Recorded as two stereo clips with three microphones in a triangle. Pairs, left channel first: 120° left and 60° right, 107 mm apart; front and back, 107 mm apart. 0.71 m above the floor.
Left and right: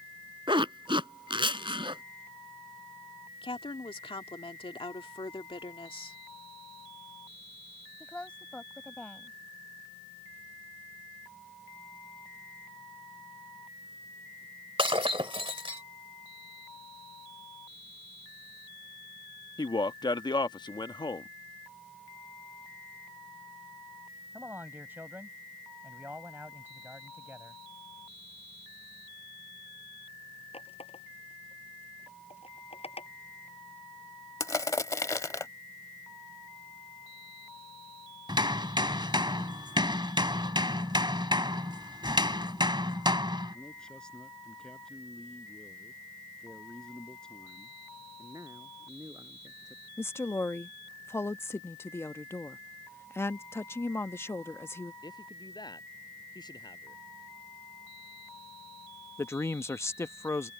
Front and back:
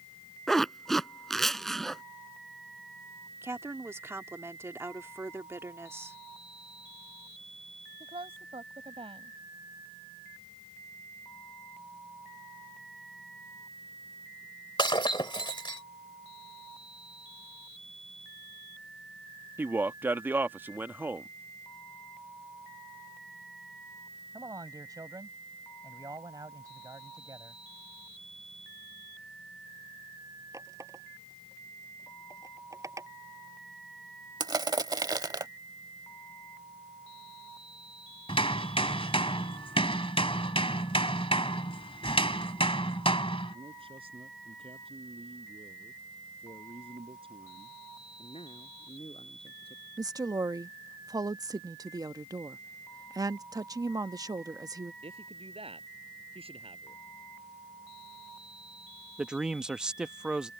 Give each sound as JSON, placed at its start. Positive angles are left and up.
{"t": 0.5, "sound": "a zipper", "azimuth_deg": -85}
{"t": 3.4, "sound": "a woman speaking", "azimuth_deg": 120}
{"t": 8.0, "sound": "a woman speaking", "azimuth_deg": -160}
{"t": 14.8, "sound": "breaking glass", "azimuth_deg": -35}
{"t": 19.6, "sound": "a man speaking", "azimuth_deg": 120}
{"t": 24.3, "sound": "a man speaking", "azimuth_deg": -130}
{"t": 30.5, "sound": "a running tap", "azimuth_deg": 125}
{"t": 34.4, "sound": "crushing", "azimuth_deg": 160}
{"t": 38.3, "sound": "hammering", "azimuth_deg": -20}
{"t": 43.5, "sound": "a man speaking", "azimuth_deg": -155}
{"t": 48.2, "sound": "a man speaking", "azimuth_deg": -5}
{"t": 50.0, "sound": "a woman speaking", "azimuth_deg": 170}
{"t": 55.0, "sound": "a man speaking", "azimuth_deg": 165}
{"t": 59.2, "sound": "a man speaking", "azimuth_deg": 110}